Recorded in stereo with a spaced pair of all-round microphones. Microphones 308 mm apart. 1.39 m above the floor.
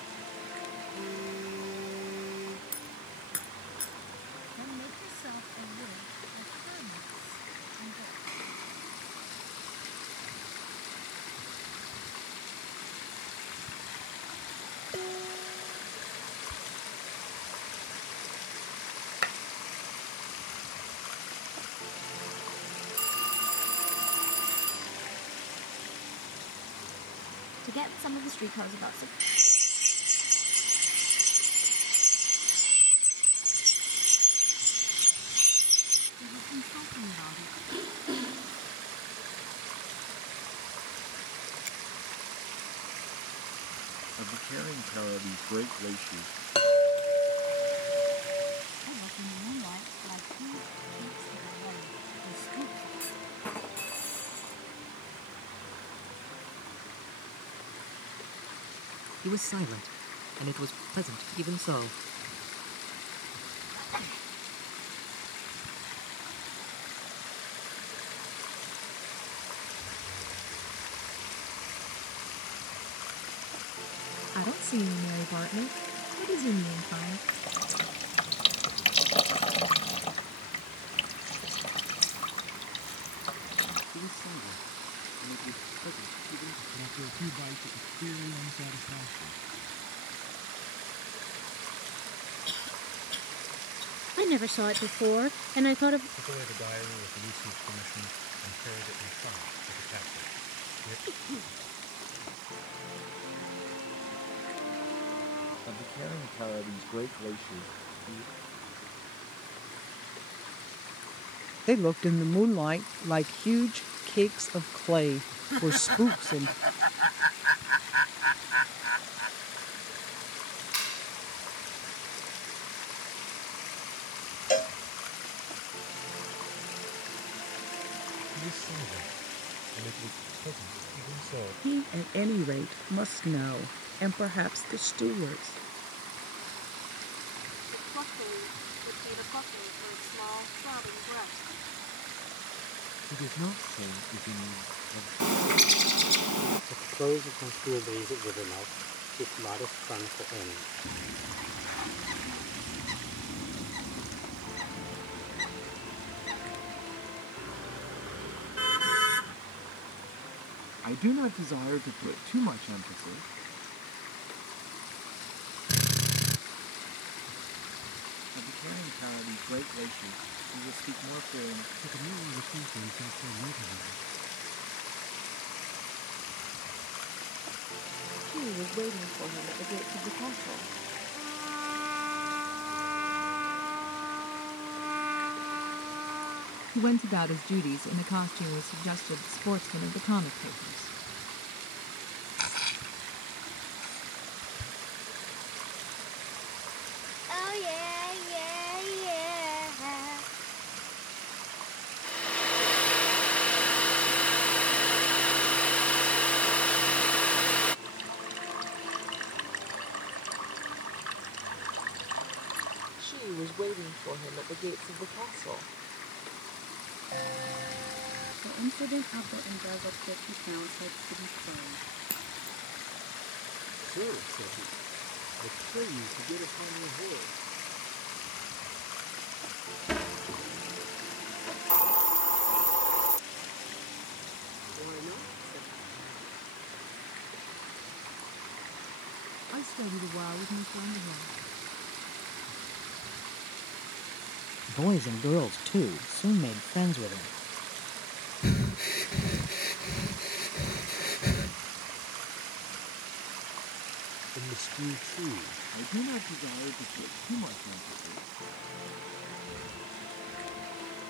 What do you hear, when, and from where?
0.9 s a phone buzzing: 45° right (ahead or behind)
2.7 s a dropped coin: 45° right (ahead or behind)
4.6 s a woman speaking: 35° right (ahead or behind)
8.3 s an explosion: 70° right (ahead or behind)
14.9 s dishes clattering: 30° right (ahead or behind)
16.5 s a door slam: 45° left (ahead or behind)
19.2 s a clap: 35° right (ahead or behind)
23.0 s a phone ringing: 80° right
27.6 s a woman speaking: 80° left
29.2 s a drill: 50° right (ahead or behind)
36.2 s a woman speaking: 65° right (ahead or behind)
37.7 s throat clearing: 15° right (ahead or behind)
41.7 s a finger snap: 40° right (ahead or behind)
44.2 s a man speaking: 55° right (ahead or behind)
46.5 s a chime: 20° left (ahead or behind)
48.9 s a woman speaking: 85° right
53.0 s a clunk: 5° left (ahead or behind)
59.2 s a man speaking: 55° right (ahead or behind)
63.8 s a sneeze: 80° left
69.8 s an explosion: 5° left (ahead or behind)
74.3 s a woman speaking: 50° left (ahead or behind)
77.3 s dripping: 20° left (ahead or behind)
83.9 s a man speaking: 70° left (ahead or behind)
86.7 s a man speaking: 35° right (ahead or behind)
92.5 s a cough: 40° right (ahead or behind)
94.2 s a woman speaking: 40° right (ahead or behind)
96.2 s a man speaking: 35° right (ahead or behind)
101.1 s a cough: 20° right (ahead or behind)
103.2 s a flute: 80° right
105.7 s a man speaking: 15° left (ahead or behind)
111.7 s a woman speaking: centre (ahead or behind)
115.5 s laughter: 50° right (ahead or behind)
120.7 s a clap: 70° left (ahead or behind)
124.5 s a cowbell: 25° left (ahead or behind)
128.3 s a man speaking: 30° right (ahead or behind)
131.6 s a woman speaking: 40° right (ahead or behind)
137.7 s a woman speaking: 85° right
143.1 s a man speaking: 70° left (ahead or behind)
145.2 s a bird: 75° right (ahead or behind)
146.7 s a man speaking: 5° left (ahead or behind)
150.8 s a bird: 70° left (ahead or behind)
157.4 s a car horn: 55° right (ahead or behind)
160.8 s a man speaking: 75° right (ahead or behind)
165.7 s a drill: 45° left (ahead or behind)
168.3 s a man speaking: 60° right (ahead or behind)
171.8 s a man speaking: 45° right (ahead or behind)
178.2 s a woman speaking: 5° right (ahead or behind)
181.2 s a trumpet: 5° right (ahead or behind)
186.8 s a woman speaking: 70° left (ahead or behind)
192.4 s a splash: 70° right (ahead or behind)
197.3 s singing: centre (ahead or behind)
202.0 s a hair dryer: 5° left (ahead or behind)
207.8 s a running tap: 55° right (ahead or behind)
213.0 s a woman speaking: 15° right (ahead or behind)
217.1 s a bell: 30° right (ahead or behind)
218.4 s a woman speaking: 55° right (ahead or behind)
222.1 s a crack: 20° right (ahead or behind)
223.8 s a man speaking: 55° right (ahead or behind)
229.9 s a sliding door: centre (ahead or behind)
231.7 s a hiss: 25° left (ahead or behind)
234.8 s a woman speaking: 45° right (ahead or behind)
239.5 s a woman speaking: 70° right (ahead or behind)
244.7 s a man speaking: 20° left (ahead or behind)
248.4 s breathing: 30° left (ahead or behind)
254.3 s a man speaking: 30° right (ahead or behind)
255.7 s a man speaking: 80° left
259.5 s breathing: 75° right (ahead or behind)